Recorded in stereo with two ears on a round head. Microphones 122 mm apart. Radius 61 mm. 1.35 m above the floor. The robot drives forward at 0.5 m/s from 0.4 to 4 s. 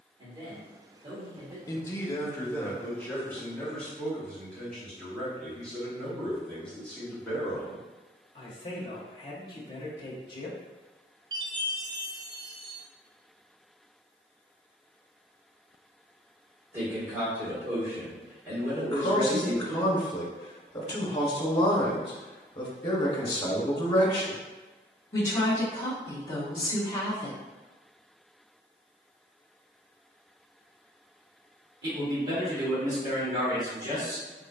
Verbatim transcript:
Indeed, after that, though Jefferson never spoke of his intentions directly, he said a number of things that seemed to bear on him. I say though, hadn't you better take Jip? They concocted a potion, and when it was causing the conflict of two hostile lines of irreconcilable direction. We try to copy those who have it. It will be better to do what Miss Berengaria suggests,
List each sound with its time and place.
0.2 s a man speaking: 30° right (ahead or behind), 1.7 m; by 1.6 s 45° right (ahead or behind), 1.3 m
1.7 s a man speaking: 25° left (ahead or behind), 0.6 m; by 7.9 s 10° left (ahead or behind), 1.7 m
8.3 s a man speaking: 35° left (ahead or behind), 0.9 m
11.3 s a chime: 35° right (ahead or behind), 0.7 m
16.7 s a man speaking: 15° right (ahead or behind), 1.9 m
18.8 s a man speaking: 30° left (ahead or behind), 0.9 m
25.1 s a woman speaking: 25° left (ahead or behind), 0.9 m
31.8 s a man speaking: 25° right (ahead or behind), 1.4 m